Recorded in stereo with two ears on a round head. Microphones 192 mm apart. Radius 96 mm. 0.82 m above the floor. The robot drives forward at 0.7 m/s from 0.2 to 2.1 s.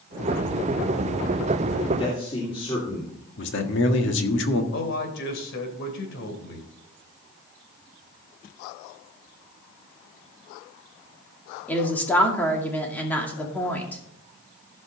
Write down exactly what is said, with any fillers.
That seemed certain. Was that merely his usual? Oh, I just said what you told me. It is a stock argument and not to the point.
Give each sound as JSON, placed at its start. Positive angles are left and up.
{"t": 2.0, "sound": "a man speaking", "side_deg": 30, "distance_m": 2.5}
{"t": 3.4, "sound": "a man speaking", "side_deg": 65, "distance_m": 1.7}
{"t": 4.7, "sound": "a man speaking", "side_deg": 60, "distance_m": 3.0}
{"t": 11.7, "sound": "a woman speaking", "side_deg": 10, "distance_m": 2.0}